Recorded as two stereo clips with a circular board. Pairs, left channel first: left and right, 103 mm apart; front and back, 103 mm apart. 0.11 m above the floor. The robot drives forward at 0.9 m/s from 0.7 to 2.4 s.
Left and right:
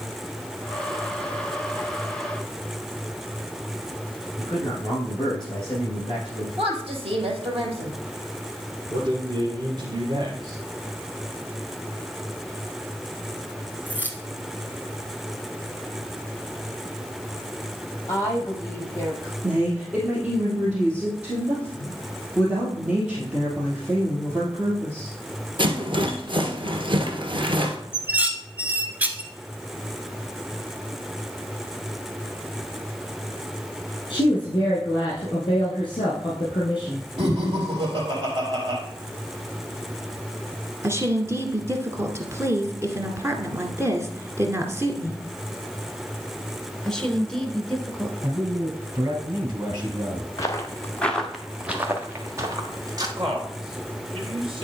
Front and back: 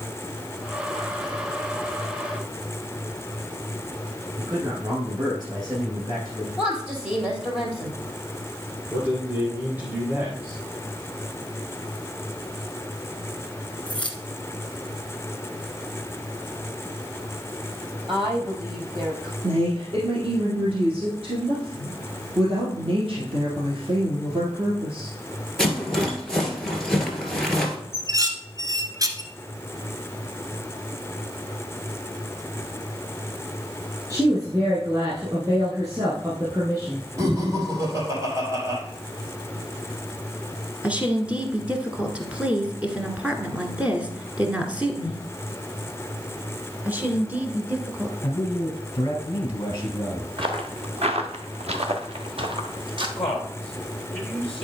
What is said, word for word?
You could not wrong the birds by sending them back to the... Wants to see Mister Renson. What then do you need to do next? I believe there... Nay, it may even reduce it to nothing, without nature thereby failing of her purpose. She was very glad to avail herself of the permission. I should indeed be difficult to please if an apartment like this did not suit me. I should indeed be difficult. I really recommend where I should go. Well,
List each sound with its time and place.
4.4 s a man speaking: 135° left, 5.5 m
6.6 s a woman speaking: 105° right, 3 m
8.9 s a man speaking: 110° right, 2 m
13.9 s keys jangling: 55° right, 1.1 m
18.1 s a woman speaking: 145° left, 3.5 m
19.4 s a woman speaking: 170° right, 3 m
25.6 s a rattle: 85° right, 1.6 m
27.9 s dishes clattering: 160° right, 1.0 m
34.1 s a woman speaking: 130° left, 3 m
37.2 s laughter: 125° right, 3.5 m
40.8 s a woman speaking: 115° right, 1.2 m
46.9 s a woman speaking: 160° left, 1.0 m
48.2 s a man speaking: 50° right, 2.5 m
50.4 s footsteps: 145° left, 1.5 m; by 53.1 s 140° right, 2.5 m
53.2 s a man speaking: 75° right, 2.5 m